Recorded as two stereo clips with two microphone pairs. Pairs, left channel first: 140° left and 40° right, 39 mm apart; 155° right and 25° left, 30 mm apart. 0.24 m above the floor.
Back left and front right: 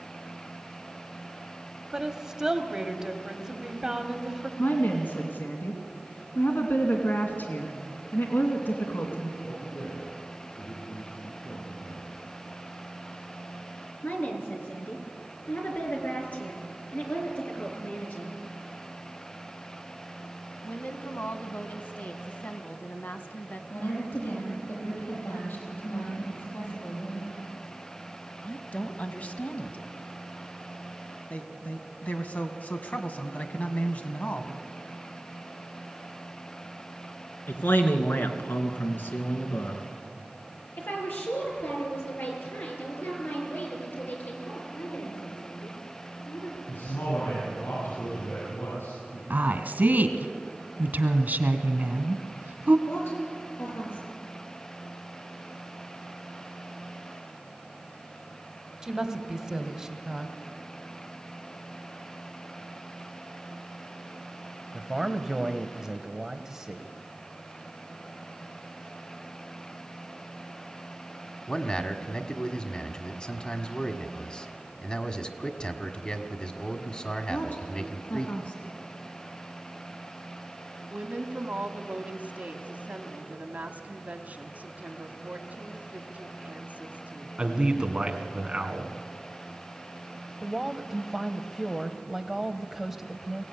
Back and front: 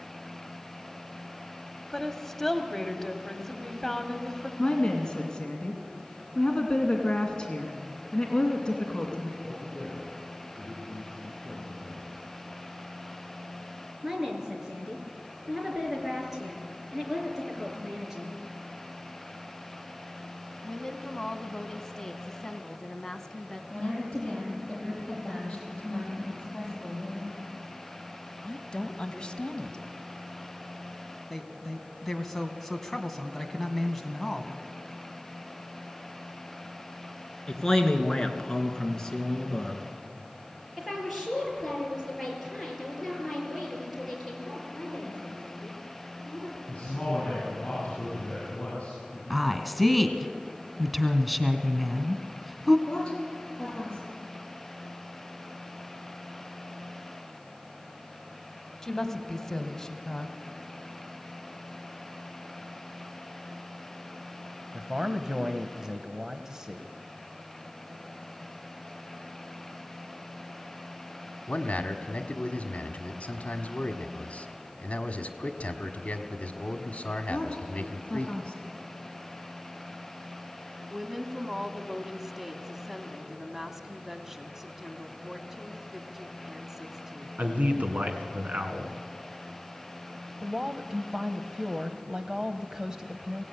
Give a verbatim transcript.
But a still greater difference would be found in the... For My man, said Sandy. We have a bit of a graft here, and it wasn't difficult to make. My man, said Sandy. We have a bit of a graft here, and it wasn't difficult to manage it. Women from all the voting states assembled in a mass convention. I don't understand it. They, they, they were so, so troublesome that I could not manage them at all. A flaming lamp hung from the ceiling above. If I were sure the plan was the right kind, I would not mind waiting until they came home. I see, returned the Shaggy Man. Who? She mustn't be silly, she thought. The farm adjoining is a delight to see. One matter connected with his management sometimes worried Nicholas, and that was his quick temper together with his old hussar habit of making free... Women from all the voting states assembled in a mass convention September fourteenth, fifteenth, and sixteenth. I lead the life of an owl. The wall that confined the fjord, like all of the coast of the peninsula,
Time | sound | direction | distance
1.9 | a woman speaking | 85° right | 1.7 m
4.6 | a woman speaking | 145° left | 2.5 m
9.4 | a man speaking | 160° left | 9 m
14.0 | a woman speaking | 100° left | 4.5 m
20.6 | a woman speaking | 135° left | 1.7 m
23.7 | a woman speaking | 140° left | 8.5 m
28.4 | a woman speaking | 160° left | 1.5 m
31.3 | a man speaking | 125° left | 2 m
37.5 | a man speaking | 135° left | 2.5 m
40.8 | a woman speaking | 115° left | 6 m
44.7 | a woman speaking | 160° left | 4.5 m
46.7 | a man speaking | 160° left | 8.5 m
49.3 | a woman speaking | 65° right | 1.9 m
52.9 | a woman speaking | 140° left | 8 m
58.8 | a woman speaking | 95° right | 1.7 m
64.7 | a man speaking | straight ahead | 0.9 m
71.5 | a man speaking | 165° right | 1.5 m
77.3 | a woman speaking | 145° left | 3 m
80.9 | a woman speaking | 50° right | 1.6 m
87.4 | a man speaking | 25° left | 2.5 m
90.4 | a woman speaking | 35° left | 1.1 m